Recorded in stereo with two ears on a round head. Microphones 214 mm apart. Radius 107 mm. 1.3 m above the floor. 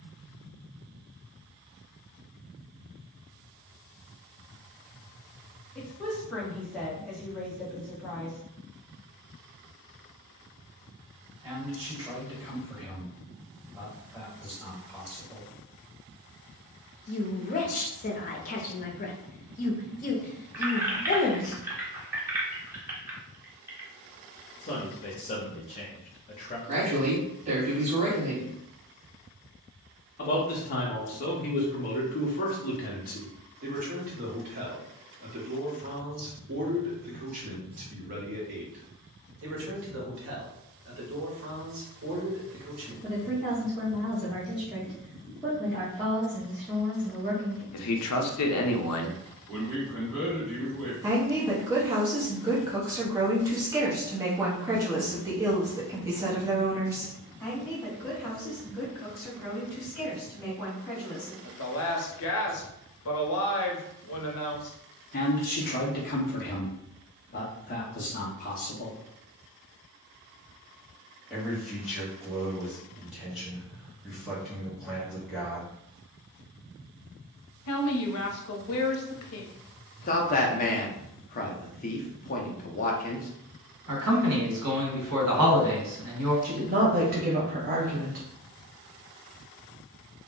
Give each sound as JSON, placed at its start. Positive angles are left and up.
{"t": 5.8, "sound": "a woman speaking", "side_deg": 5, "distance_m": 1.1}
{"t": 11.4, "sound": "a man speaking", "side_deg": -15, "distance_m": 1.3}
{"t": 17.1, "sound": "a woman speaking", "side_deg": 35, "distance_m": 0.6}
{"t": 20.5, "sound": "keys jangling", "side_deg": -10, "distance_m": 0.8}
{"t": 24.6, "sound": "a man speaking", "side_deg": 25, "distance_m": 0.6}
{"t": 26.7, "sound": "a man speaking", "side_deg": -30, "distance_m": 1.2}
{"t": 30.2, "sound": "a man speaking", "side_deg": 40, "distance_m": 0.6}
{"t": 33.6, "sound": "a man speaking", "side_deg": -35, "distance_m": 0.9}
{"t": 39.4, "sound": "a man speaking", "side_deg": -55, "distance_m": 0.9}
{"t": 43.0, "sound": "a woman speaking", "side_deg": 0, "distance_m": 0.8}
{"t": 47.7, "sound": "a man speaking", "side_deg": 70, "distance_m": 0.5}
{"t": 49.5, "sound": "a man speaking", "side_deg": -5, "distance_m": 1.4}
{"t": 51.0, "sound": "a woman speaking", "side_deg": -15, "distance_m": 0.7}
{"t": 57.4, "sound": "a woman speaking", "side_deg": 5, "distance_m": 1.1}
{"t": 61.4, "sound": "a woman speaking", "side_deg": 60, "distance_m": 0.7}
{"t": 65.1, "sound": "a man speaking", "side_deg": 35, "distance_m": 0.5}
{"t": 71.3, "sound": "a man speaking", "side_deg": 0, "distance_m": 0.6}
{"t": 77.7, "sound": "a woman speaking", "side_deg": 70, "distance_m": 0.6}
{"t": 80.1, "sound": "a man speaking", "side_deg": 35, "distance_m": 0.5}
{"t": 83.9, "sound": "a man speaking", "side_deg": -75, "distance_m": 1.3}
{"t": 86.4, "sound": "a woman speaking", "side_deg": -35, "distance_m": 0.6}